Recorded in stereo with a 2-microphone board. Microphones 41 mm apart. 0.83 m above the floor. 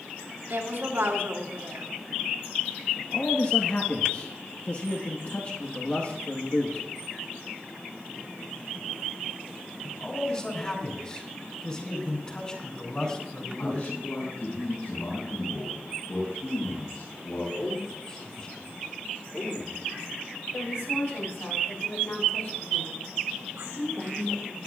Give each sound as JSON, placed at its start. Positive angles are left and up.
{"t": 0.5, "sound": "a woman speaking", "side_deg": -80, "distance_m": 2.0}
{"t": 3.0, "sound": "a man speaking", "side_deg": 30, "distance_m": 1.2}
{"t": 9.8, "sound": "a man speaking", "side_deg": 25, "distance_m": 2.5}
{"t": 13.6, "sound": "a man speaking", "side_deg": 70, "distance_m": 5.5}
{"t": 17.5, "sound": "a man speaking", "side_deg": 40, "distance_m": 3.0}
{"t": 20.5, "sound": "a woman speaking", "side_deg": 85, "distance_m": 6.5}
{"t": 23.5, "sound": "a woman speaking", "side_deg": -65, "distance_m": 5.0}